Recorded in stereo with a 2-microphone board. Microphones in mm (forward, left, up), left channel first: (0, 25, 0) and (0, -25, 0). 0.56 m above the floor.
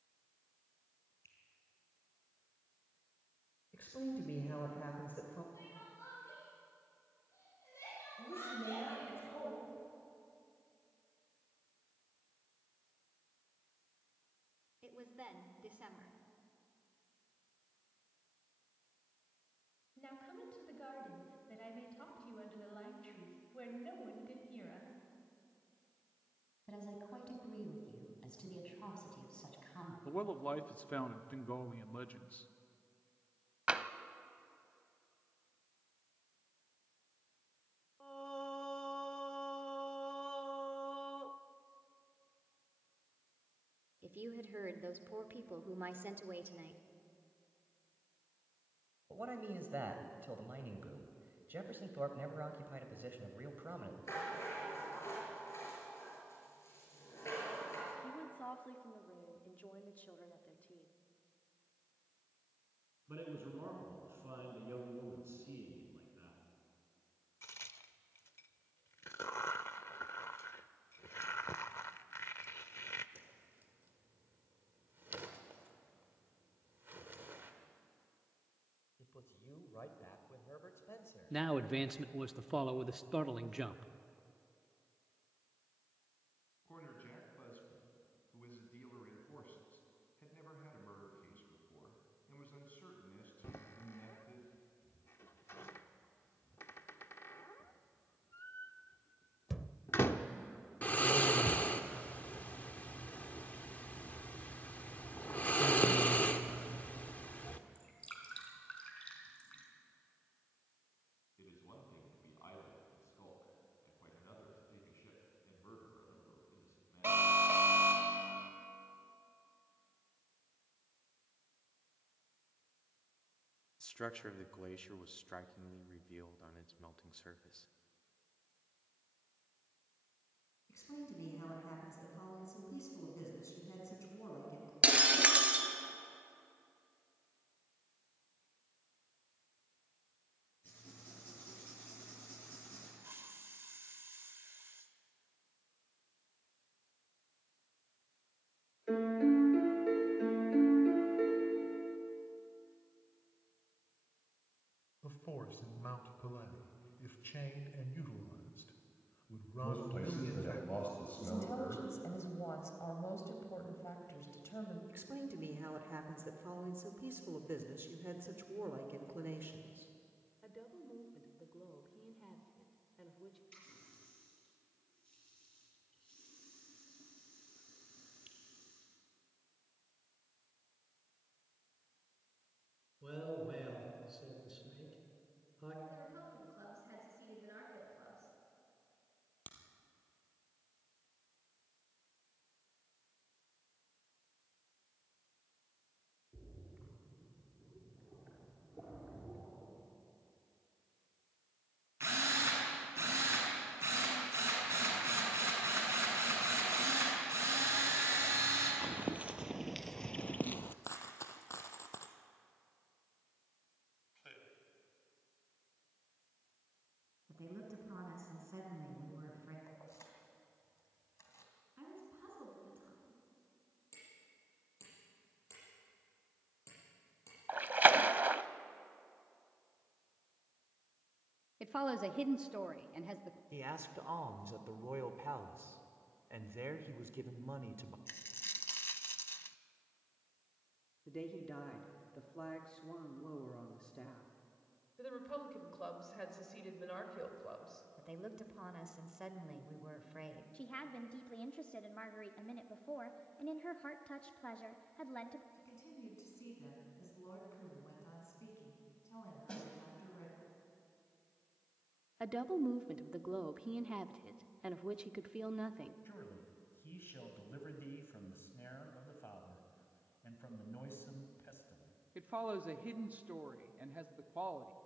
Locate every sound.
1.2 s a finger snap: 80° left, 4 m
3.7 s a woman speaking: 40° left (ahead or behind), 2 m
5.5 s crying: 70° left (ahead or behind), 7.5 m
8.2 s a woman speaking: 50° left (ahead or behind), 8.5 m
14.8 s a woman speaking: 25° right (ahead or behind), 1.9 m
20.0 s a woman speaking: 20° left (ahead or behind), 3 m
26.7 s a woman speaking: 20° left (ahead or behind), 4.5 m
30.1 s a man speaking: 30° left (ahead or behind), 0.9 m
33.7 s tapping: 20° right (ahead or behind), 0.8 m
38.0 s singing: 15° left (ahead or behind), 0.7 m
44.0 s a woman speaking: 45° right (ahead or behind), 1.3 m
49.1 s a man speaking: 45° right (ahead or behind), 2.5 m
54.1 s a rattle: 65° left (ahead or behind), 7.5 m
58.0 s a woman speaking: 35° left (ahead or behind), 1.3 m
63.1 s a man speaking: 50° right (ahead or behind), 4.5 m
67.4 s a crack: 60° left (ahead or behind), 0.6 m
73.2 s a whoosh: 45° right (ahead or behind), 1.6 m
79.0 s a man speaking: 60° left (ahead or behind), 1.8 m
81.3 s a man speaking: 10° right (ahead or behind), 0.6 m
86.7 s a man speaking: 35° left (ahead or behind), 4 m
93.4 s a door slam: 55° left (ahead or behind), 0.8 m
99.5 s a thud: centre (ahead or behind), 0.7 m
100.8 s snoring: 35° left (ahead or behind), 1.1 m
107.8 s dripping: 20° left (ahead or behind), 4 m
111.4 s a man speaking: 75° left (ahead or behind), 5 m
117.0 s an alarm: 55° right (ahead or behind), 1.7 m
123.8 s a man speaking: 15° left (ahead or behind), 0.7 m
130.7 s a woman speaking: 80° left, 5.5 m
134.8 s breaking glass: 25° right (ahead or behind), 2 m
140.6 s writing: 40° left (ahead or behind), 10 m
143.0 s a hiss: 55° right (ahead or behind), 1.3 m
148.9 s a piano: 5° left (ahead or behind), 3 m
155.0 s a man speaking: 45° left (ahead or behind), 2.0 m
159.6 s a man speaking: 35° left (ahead or behind), 2.5 m
161.2 s a woman speaking: 65° left (ahead or behind), 3 m
164.9 s a woman speaking: 50° right (ahead or behind), 1.8 m
170.4 s a woman speaking: 5° left (ahead or behind), 1.6 m
173.5 s a running tap: 25° left (ahead or behind), 8 m
178.3 s a finger snap: 25° right (ahead or behind), 2.5 m
183.0 s a man speaking: 5° right (ahead or behind), 6 m
185.9 s a woman speaking: 65° right (ahead or behind), 7 m
189.5 s a crack: 35° left (ahead or behind), 2.5 m
196.3 s a splash: 15° right (ahead or behind), 5 m
202.0 s a drill: 60° right (ahead or behind), 7 m
208.8 s footsteps: 40° right (ahead or behind), 0.9 m; by 210.7 s 45° left (ahead or behind), 0.8 m
210.8 s a dropped coin: 70° left (ahead or behind), 1.4 m
214.2 s a man speaking: 5° left (ahead or behind), 3.5 m
217.3 s a woman speaking: 75° right (ahead or behind), 5.5 m
219.7 s keys jangling: 80° left, 3 m
221.8 s a woman speaking: 45° right (ahead or behind), 6 m
223.9 s hammering: 85° left, 8 m
227.5 s a splash: 40° right (ahead or behind), 0.6 m
231.6 s a woman speaking: 20° right (ahead or behind), 0.8 m
233.5 s a man speaking: 55° right (ahead or behind), 1.4 m
238.1 s a dropped coin: 50° left (ahead or behind), 0.5 m
241.1 s a woman speaking: 20° left (ahead or behind), 1.3 m
245.0 s a woman speaking: 10° left (ahead or behind), 2.5 m
248.0 s a woman speaking: 15° right (ahead or behind), 1.9 m
250.5 s a woman speaking: 25° left (ahead or behind), 0.9 m
255.5 s a woman speaking: 70° left (ahead or behind), 6 m
259.5 s a snare drum: 20° left (ahead or behind), 4 m
262.2 s a woman speaking: 20° right (ahead or behind), 0.8 m
266.1 s a man speaking: 50° left (ahead or behind), 2.5 m
272.1 s a woman speaking: 30° right (ahead or behind), 0.8 m